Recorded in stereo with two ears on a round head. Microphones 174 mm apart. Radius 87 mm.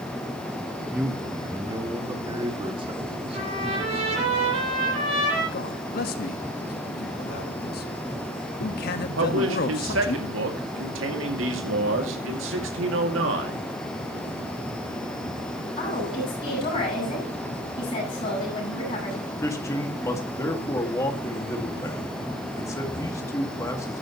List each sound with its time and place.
0.9 s a man speaking: 5° right (ahead or behind), 1.2 m; by 4.3 s 35° right (ahead or behind), 3.5 m
3.3 s a trumpet: 35° right (ahead or behind), 7.5 m
5.5 s a man speaking: 50° left (ahead or behind), 1.5 m
9.2 s a man speaking: 70° right (ahead or behind), 2 m
15.8 s a woman speaking: 25° left (ahead or behind), 9 m
19.3 s a man speaking: 15° left (ahead or behind), 1.9 m